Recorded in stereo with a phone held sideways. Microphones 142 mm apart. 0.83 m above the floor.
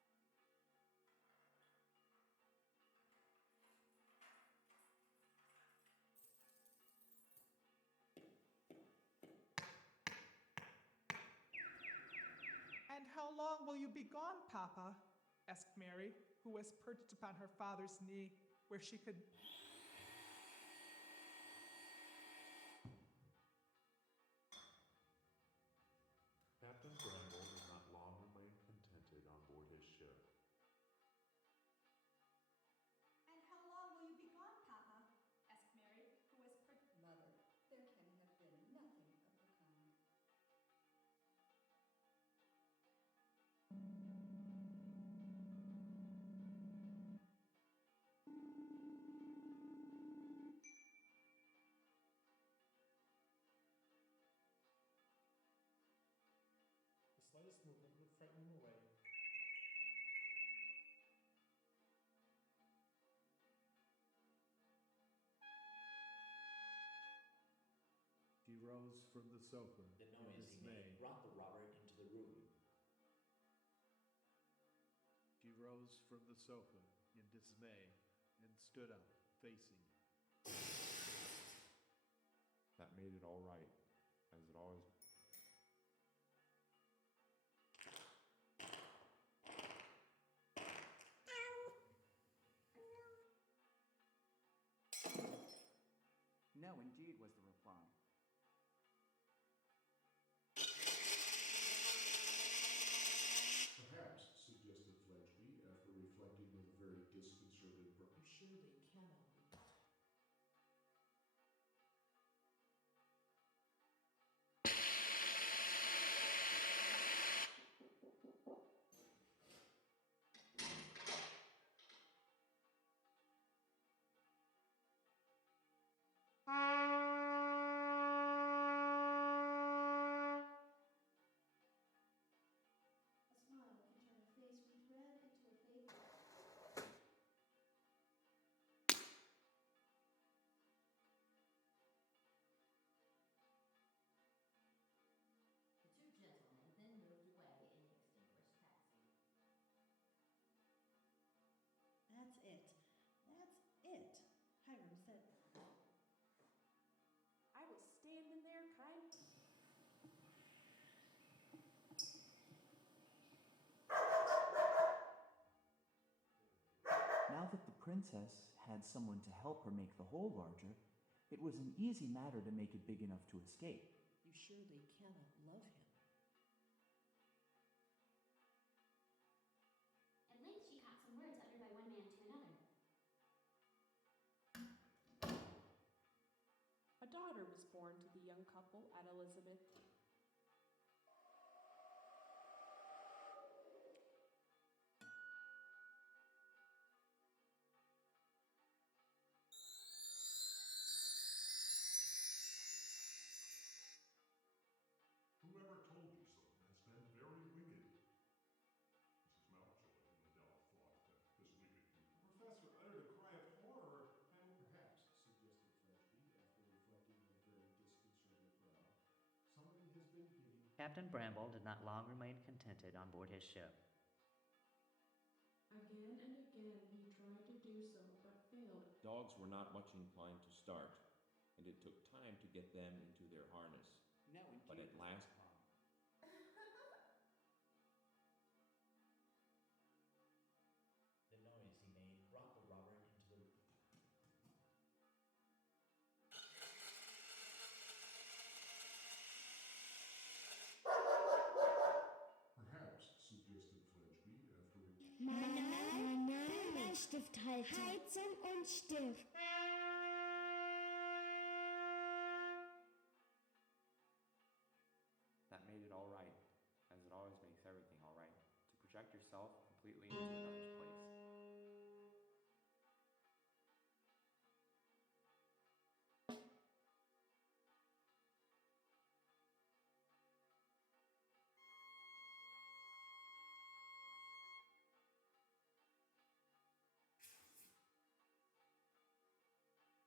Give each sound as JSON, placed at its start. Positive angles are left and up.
{"t": 1.1, "sound": "keys jangling", "side_deg": 30, "distance_m": 6.0}
{"t": 6.2, "sound": "keys jangling", "side_deg": 45, "distance_m": 8.5}
{"t": 8.2, "sound": "tapping", "side_deg": 60, "distance_m": 2.5}
{"t": 9.6, "sound": "hammering", "side_deg": -5, "distance_m": 1.6}
{"t": 11.5, "sound": "an alarm", "side_deg": -65, "distance_m": 1.5}
{"t": 12.9, "sound": "a woman speaking", "side_deg": 0, "distance_m": 1.0}
{"t": 19.3, "sound": "a blender", "side_deg": 65, "distance_m": 4.5}
{"t": 22.8, "sound": "an explosion", "side_deg": -25, "distance_m": 2.0}
{"t": 24.5, "sound": "a rattle", "side_deg": 55, "distance_m": 5.0}
{"t": 26.6, "sound": "a man speaking", "side_deg": 40, "distance_m": 2.0}
{"t": 33.3, "sound": "a woman speaking", "side_deg": 0, "distance_m": 6.5}
{"t": 36.9, "sound": "a woman speaking", "side_deg": -35, "distance_m": 4.0}
{"t": 43.7, "sound": "typing on a keyboard", "side_deg": 20, "distance_m": 0.8}
{"t": 50.6, "sound": "a chime", "side_deg": 20, "distance_m": 5.0}
{"t": 57.2, "sound": "a man speaking", "side_deg": 70, "distance_m": 3.0}
{"t": 59.0, "sound": "an alarm", "side_deg": 20, "distance_m": 7.5}
{"t": 65.4, "sound": "a trumpet", "side_deg": -40, "distance_m": 1.3}
{"t": 68.5, "sound": "a man speaking", "side_deg": -20, "distance_m": 1.0}
{"t": 70.0, "sound": "a man speaking", "side_deg": 75, "distance_m": 3.0}
{"t": 75.4, "sound": "a man speaking", "side_deg": 5, "distance_m": 1.1}
{"t": 80.4, "sound": "breaking glass", "side_deg": 65, "distance_m": 3.5}
{"t": 82.8, "sound": "a man speaking", "side_deg": -5, "distance_m": 0.8}
{"t": 85.0, "sound": "a bicycle bell", "side_deg": 45, "distance_m": 10.0}
{"t": 87.7, "sound": "a crack", "side_deg": 60, "distance_m": 2.0}
{"t": 91.3, "sound": "a cat meowing", "side_deg": 0, "distance_m": 1.2}
{"t": 94.9, "sound": "breaking glass", "side_deg": -65, "distance_m": 1.4}
{"t": 96.5, "sound": "a woman speaking", "side_deg": -20, "distance_m": 0.7}
{"t": 100.6, "sound": "a blender", "side_deg": 60, "distance_m": 1.0}
{"t": 103.8, "sound": "a man speaking", "side_deg": 40, "distance_m": 8.5}
{"t": 108.1, "sound": "a woman speaking", "side_deg": 75, "distance_m": 3.5}
{"t": 109.5, "sound": "a gunshot", "side_deg": 30, "distance_m": 0.9}
{"t": 114.6, "sound": "a hiss", "side_deg": 80, "distance_m": 0.8}
{"t": 117.6, "sound": "knocking", "side_deg": 35, "distance_m": 9.0}
{"t": 118.9, "sound": "a squeak", "side_deg": 30, "distance_m": 7.0}
{"t": 120.3, "sound": "a door slam", "side_deg": 25, "distance_m": 8.5}
{"t": 126.5, "sound": "a trumpet", "side_deg": 20, "distance_m": 1.3}
{"t": 133.3, "sound": "a woman speaking", "side_deg": -30, "distance_m": 6.5}
{"t": 135.9, "sound": "a sliding door", "side_deg": 20, "distance_m": 0.7}
{"t": 138.9, "sound": "breaking glass", "side_deg": 5, "distance_m": 0.7}
{"t": 145.8, "sound": "a woman speaking", "side_deg": 30, "distance_m": 8.5}
{"t": 152.1, "sound": "a woman speaking", "side_deg": 65, "distance_m": 2.0}
{"t": 155.3, "sound": "a drawer", "side_deg": 15, "distance_m": 3.5}
{"t": 157.5, "sound": "a woman speaking", "side_deg": -25, "distance_m": 2.0}
{"t": 159.1, "sound": "a bird", "side_deg": -30, "distance_m": 1.1}
{"t": 163.9, "sound": "a dog barking", "side_deg": -20, "distance_m": 4.0}
{"t": 167.3, "sound": "a man speaking", "side_deg": -20, "distance_m": 0.7}
{"t": 174.2, "sound": "a woman speaking", "side_deg": -75, "distance_m": 1.4}
{"t": 180.3, "sound": "a woman speaking", "side_deg": 20, "distance_m": 7.0}
{"t": 184.5, "sound": "a door slam", "side_deg": 0, "distance_m": 3.0}
{"t": 187.0, "sound": "a woman speaking", "side_deg": -35, "distance_m": 1.4}
{"t": 189.7, "sound": "a microwave", "side_deg": 35, "distance_m": 2.0}
{"t": 191.1, "sound": "a whoosh", "side_deg": 70, "distance_m": 1.6}
{"t": 195.0, "sound": "a guitar", "side_deg": 0, "distance_m": 1.7}
{"t": 199.5, "sound": "a chime", "side_deg": -5, "distance_m": 1.2}
{"t": 205.4, "sound": "a man speaking", "side_deg": -15, "distance_m": 6.5}
{"t": 212.1, "sound": "a man speaking", "side_deg": 40, "distance_m": 7.0}
{"t": 214.6, "sound": "a man speaking", "side_deg": 40, "distance_m": 6.5}
{"t": 220.8, "sound": "a man speaking", "side_deg": -5, "distance_m": 1.1}
{"t": 225.7, "sound": "a woman speaking", "side_deg": 30, "distance_m": 8.5}
{"t": 229.0, "sound": "a man speaking", "side_deg": -45, "distance_m": 1.0}
{"t": 234.3, "sound": "a woman speaking", "side_deg": 65, "distance_m": 1.9}
{"t": 236.2, "sound": "a giggle", "side_deg": 20, "distance_m": 4.5}
{"t": 241.3, "sound": "a man speaking", "side_deg": 75, "distance_m": 4.0}
{"t": 243.5, "sound": "a zipper", "side_deg": 25, "distance_m": 7.5}
{"t": 246.3, "sound": "a blender", "side_deg": -15, "distance_m": 1.6}
{"t": 250.8, "sound": "a dog barking", "side_deg": -35, "distance_m": 6.5}
{"t": 252.6, "sound": "a man speaking", "side_deg": 15, "distance_m": 6.0}
{"t": 255.0, "sound": "a cupboard door", "side_deg": 60, "distance_m": 0.6}
{"t": 259.3, "sound": "a trumpet", "side_deg": 65, "distance_m": 1.8}
{"t": 265.5, "sound": "a man speaking", "side_deg": -10, "distance_m": 1.5}
{"t": 270.1, "sound": "a piano", "side_deg": -45, "distance_m": 5.0}
{"t": 276.3, "sound": "a snare drum", "side_deg": -35, "distance_m": 0.7}
{"t": 281.6, "sound": "a violin", "side_deg": 20, "distance_m": 0.8}
{"t": 287.2, "sound": "tearing paper", "side_deg": 80, "distance_m": 2.5}